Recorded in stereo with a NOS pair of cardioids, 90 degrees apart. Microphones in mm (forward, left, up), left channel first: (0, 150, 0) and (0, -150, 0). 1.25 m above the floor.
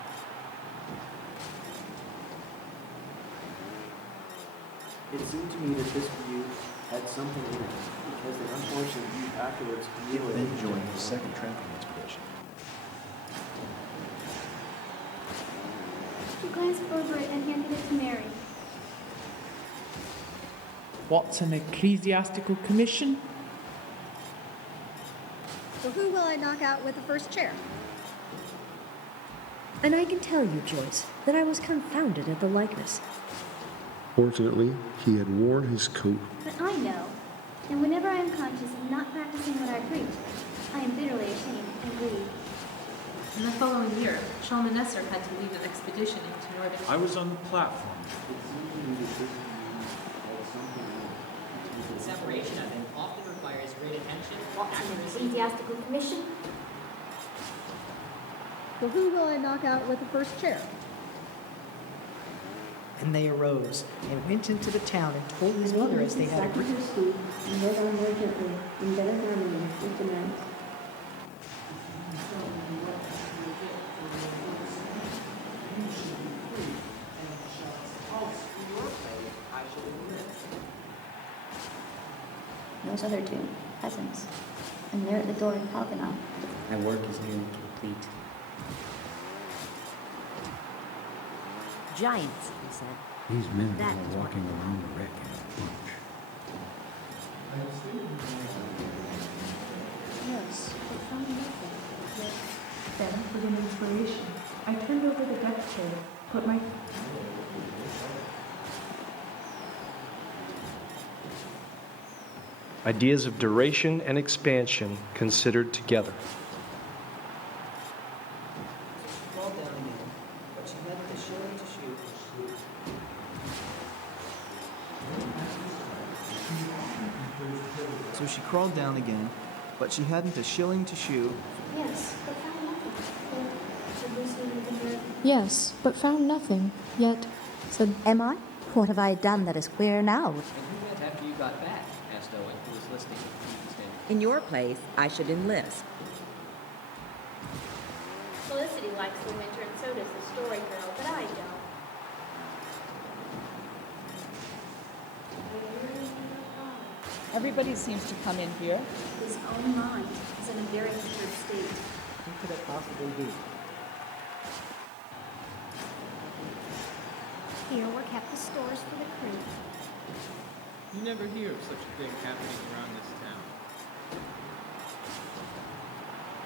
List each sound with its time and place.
5.1 s a man speaking: 5° right, 3.5 m
10.1 s a man speaking: straight ahead, 2.0 m
16.4 s a woman speaking: 5° left, 3.5 m
21.1 s a woman speaking: 25° right, 1.1 m
25.8 s a woman speaking: 35° left, 0.7 m
29.8 s a woman speaking: 25° right, 0.7 m
34.2 s a man speaking: 45° right, 0.5 m
36.5 s a woman speaking: 5° right, 3.5 m
43.4 s a woman speaking: 45° left, 3 m
46.9 s a man speaking: 45° left, 2 m
48.3 s a man speaking: 55° right, 2.5 m
51.9 s a man speaking: 55° right, 4.5 m
54.5 s a woman speaking: 10° right, 4 m
58.8 s a woman speaking: 35° left, 0.6 m
63.0 s a man speaking: 65° left, 1.1 m
65.6 s a woman speaking: 25° right, 3 m
71.7 s a woman speaking: 50° right, 3 m
78.5 s a woman speaking: 70° left, 3.5 m
82.8 s a woman speaking: straight ahead, 3 m
86.7 s a man speaking: 35° right, 3 m
91.9 s a woman speaking: 40° left, 0.7 m
93.3 s a man speaking: 40° left, 0.9 m
97.5 s a man speaking: 50° right, 8.5 m
100.2 s a woman speaking: 15° left, 2.5 m
103.0 s a woman speaking: 55° right, 2 m
106.8 s a man speaking: 20° right, 7 m
112.8 s a man speaking: 5° left, 0.6 m
119.0 s a man speaking: 20° right, 5 m
122.0 s a man speaking: 65° left, 7 m
125.0 s a man speaking: 20° left, 9 m
128.1 s a man speaking: 65° right, 0.7 m
131.7 s a woman speaking: 10° left, 5.5 m
135.2 s a woman speaking: 15° left, 0.8 m
138.1 s a woman speaking: 10° left, 0.5 m
140.5 s a man speaking: 65° left, 2.5 m
144.1 s a woman speaking: 35° right, 0.5 m
148.5 s a woman speaking: 5° left, 3.5 m
155.5 s a woman speaking: 60° left, 4.5 m
157.3 s a woman speaking: 20° left, 0.8 m
159.2 s a woman speaking: 45° right, 3 m
162.3 s a man speaking: 10° right, 2.0 m
167.7 s a woman speaking: 65° left, 1.1 m
170.9 s a man speaking: 40° right, 2 m